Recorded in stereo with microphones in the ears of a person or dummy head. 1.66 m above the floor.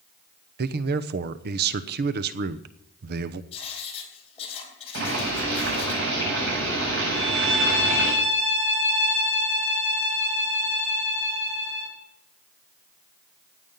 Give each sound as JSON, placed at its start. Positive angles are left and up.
{"t": 0.6, "sound": "a man speaking", "side_deg": -65, "distance_m": 1.1}
{"t": 3.5, "sound": "writing", "side_deg": 30, "distance_m": 4.0}
{"t": 4.9, "sound": "boiling", "side_deg": -70, "distance_m": 6.5}
{"t": 7.1, "sound": "a violin", "side_deg": 0, "distance_m": 8.0}